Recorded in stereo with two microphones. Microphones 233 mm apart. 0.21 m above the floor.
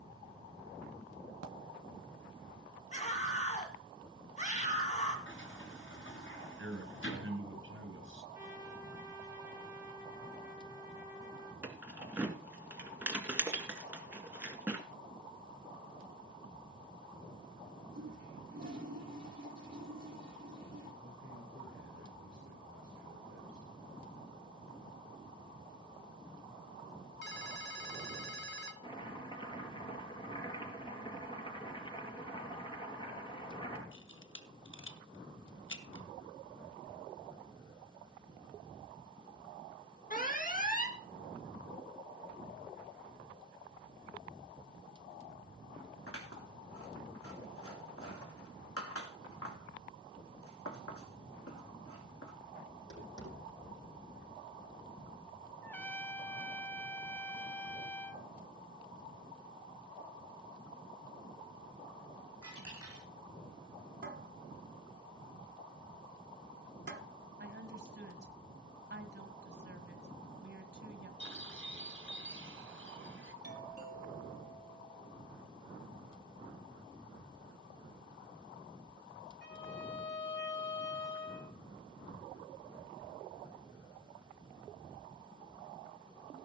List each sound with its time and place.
2.9 s a scream: 30° left (ahead or behind), 1.8 m
5.3 s a sliding door: 60° left (ahead or behind), 2 m
6.6 s a man speaking: 60° right (ahead or behind), 3 m
8.3 s a trumpet: 10° right (ahead or behind), 3 m
11.6 s keys jangling: 10° right (ahead or behind), 1.8 m
17.9 s a toilet flushing: 40° right (ahead or behind), 8 m
21.0 s a man speaking: 55° right (ahead or behind), 6 m
27.2 s a ringtone: 50° left (ahead or behind), 1.2 m
28.8 s chopping: 20° left (ahead or behind), 4.5 m
33.9 s a camera shutter: 55° left (ahead or behind), 1.0 m
40.1 s an alarm: 35° left (ahead or behind), 1.9 m
46.1 s scissors: 70° left (ahead or behind), 3 m
52.7 s tapping: 55° left (ahead or behind), 6 m
55.6 s a trumpet: 5° left (ahead or behind), 0.6 m
62.4 s a dropped coin: 80° right, 7 m
64.0 s a cupboard door: 50° right (ahead or behind), 1.2 m
67.4 s a woman speaking: 50° right (ahead or behind), 1.5 m
71.2 s a bird: 60° right (ahead or behind), 1.6 m
73.4 s a doorbell: 45° right (ahead or behind), 8 m
79.4 s a violin: 50° left (ahead or behind), 3.5 m